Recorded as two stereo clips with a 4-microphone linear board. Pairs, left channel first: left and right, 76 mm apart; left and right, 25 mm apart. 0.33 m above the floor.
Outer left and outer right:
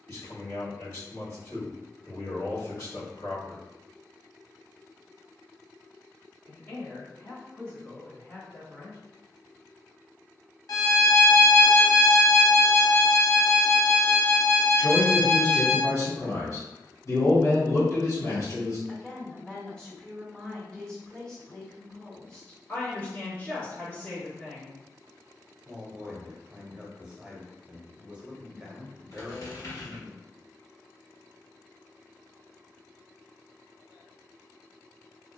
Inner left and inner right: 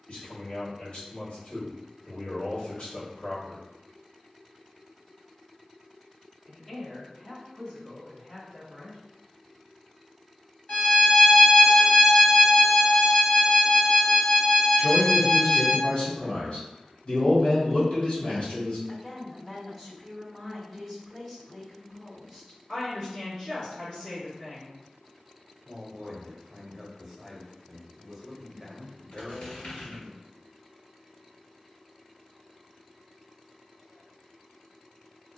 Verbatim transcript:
He's coming out next month too, and we are all fixed up proper. An air half quizzical and half deferential. Showing that he was taken by surprise, the old man looked at his master with... Again, a man of superior mind is placidly composed. I understand just how to say the thing. Small boy had climbed up beside him and was looking down the barrel of the machine.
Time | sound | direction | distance
0.1 | a man speaking | 40° left (ahead or behind) | 1.6 m
6.5 | a man speaking | 30° left (ahead or behind) | 1.6 m
10.7 | a violin | 55° left (ahead or behind) | 0.7 m
14.8 | a man speaking | 55° left (ahead or behind) | 1.8 m
18.9 | a woman speaking | 15° left (ahead or behind) | 1.5 m
22.7 | a woman speaking | 35° left (ahead or behind) | 1.6 m
25.6 | a man speaking | 20° right (ahead or behind) | 1.2 m
29.1 | a squeak | 80° left | 1.4 m